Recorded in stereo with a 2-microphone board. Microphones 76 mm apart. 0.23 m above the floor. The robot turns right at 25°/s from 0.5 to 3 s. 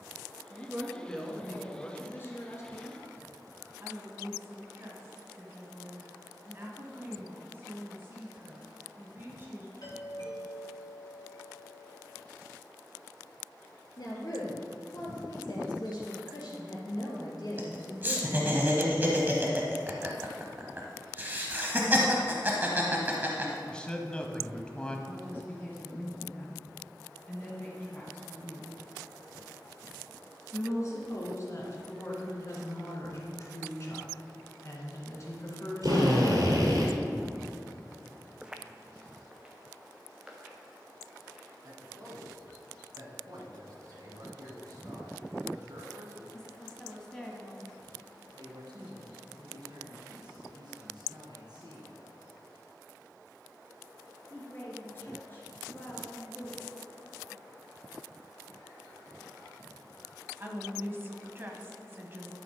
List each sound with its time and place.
0.5 s a man speaking: 5° right, 2.5 m; by 3.0 s 55° left, 2.5 m
3.8 s a woman speaking: 30° right (ahead or behind), 1.5 m
9.8 s a doorbell: 55° left (ahead or behind), 3.5 m
14.0 s a woman speaking: 60° left (ahead or behind), 3.5 m
17.6 s laughter: 25° right (ahead or behind), 1.1 m
23.7 s a man speaking: 15° left (ahead or behind), 1.0 m
25.1 s a woman speaking: 25° left (ahead or behind), 2.5 m
30.5 s a woman speaking: 40° left (ahead or behind), 3 m
35.8 s a drill: 60° right (ahead or behind), 2.5 m
38.4 s footsteps: 15° right (ahead or behind), 0.7 m; by 41.5 s 10° right (ahead or behind), 3.5 m
41.6 s a man speaking: 55° right (ahead or behind), 2.5 m
46.3 s a woman speaking: 5° left (ahead or behind), 1.4 m
48.3 s a man speaking: 70° right (ahead or behind), 3 m
54.3 s a woman speaking: 30° left (ahead or behind), 3.5 m
60.4 s a woman speaking: 30° right (ahead or behind), 1.2 m